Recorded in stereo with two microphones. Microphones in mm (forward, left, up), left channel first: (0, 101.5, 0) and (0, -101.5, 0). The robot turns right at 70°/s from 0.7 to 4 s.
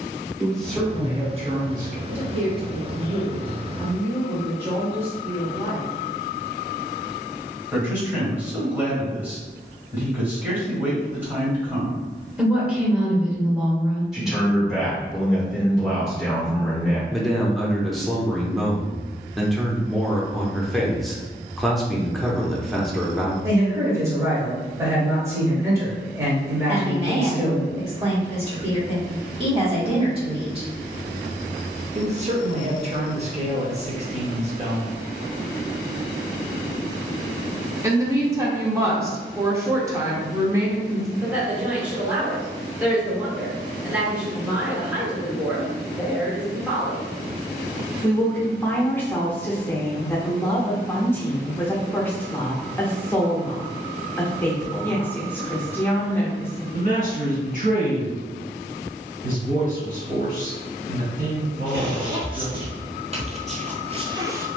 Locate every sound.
0.4 s a man speaking: 175° left, 1.1 m; by 2.0 s 95° right, 1.1 m
2.1 s a woman speaking: 15° left (ahead or behind), 1.2 m; by 5.9 s 25° right (ahead or behind), 1.2 m
7.7 s a man speaking: 10° right (ahead or behind), 1.9 m
12.4 s a woman speaking: 5° right (ahead or behind), 1.7 m
14.1 s a man speaking: centre (ahead or behind), 1.2 m
17.1 s a man speaking: centre (ahead or behind), 0.7 m
23.4 s a man speaking: 15° right (ahead or behind), 1.2 m
26.7 s a woman speaking: 30° right (ahead or behind), 1.5 m
31.9 s a man speaking: 35° right (ahead or behind), 0.8 m
37.8 s a woman speaking: 15° right (ahead or behind), 0.8 m
41.2 s a woman speaking: 5° right (ahead or behind), 1.3 m
48.0 s a woman speaking: 10° left (ahead or behind), 0.8 m
54.8 s a woman speaking: 10° left (ahead or behind), 0.9 m
56.7 s a man speaking: 50° right (ahead or behind), 2.0 m
61.6 s footsteps: 25° right (ahead or behind), 1.8 m; by 64.5 s 10° right (ahead or behind), 0.7 m